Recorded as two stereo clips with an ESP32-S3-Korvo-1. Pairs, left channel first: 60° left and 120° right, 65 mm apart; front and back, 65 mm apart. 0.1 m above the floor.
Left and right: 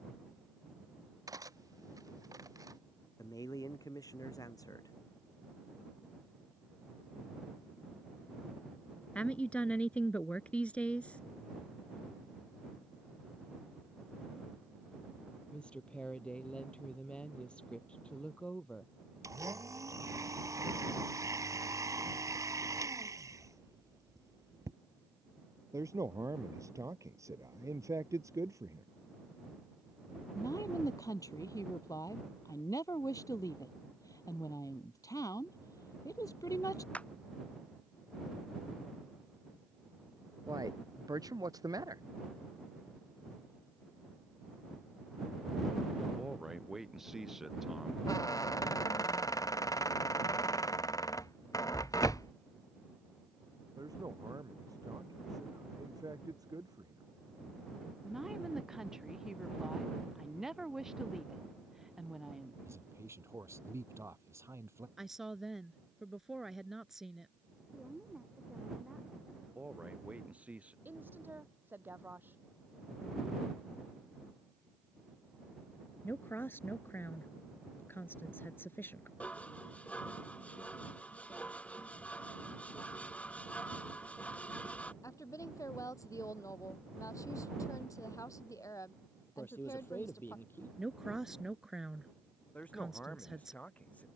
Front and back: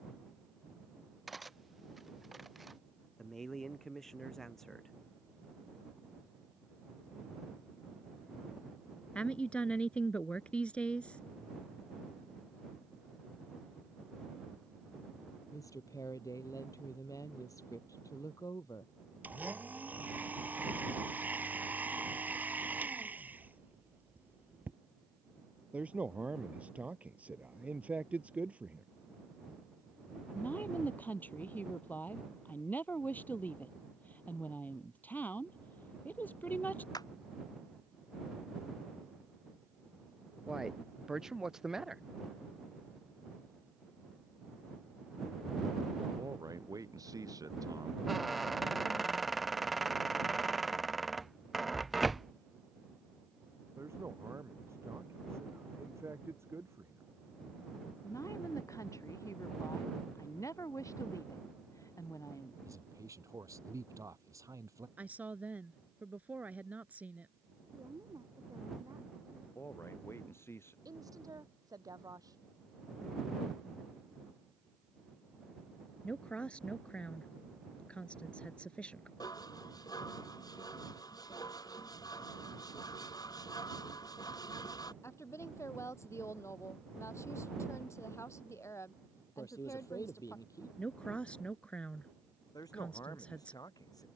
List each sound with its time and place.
1.3 s cutlery clinking: 90° right
3.2 s a man speaking: 85° left
9.2 s a woman speaking: 35° left
15.5 s a woman speaking: 10° right
19.2 s a blender: 125° right
25.7 s a man speaking: 115° right
30.3 s a woman speaking: 60° left
36.9 s a clap: 5° right
40.5 s a man speaking: 100° right
46.2 s a man speaking: 155° left
48.1 s a squeak: 90° left
53.8 s a man speaking: 135° right
58.0 s a woman speaking: 35° right
62.6 s a man speaking: 160° right
65.0 s a woman speaking: 165° left
67.7 s a woman speaking: 165° left
69.5 s a man speaking: 50° right
70.8 s a woman speaking: 175° right
76.0 s a woman speaking: 55° left
79.2 s dishes clattering: 10° right
85.0 s a woman speaking: 35° left
89.4 s a man speaking: 10° left
90.8 s a woman speaking: 45° right
92.5 s a man speaking: 5° right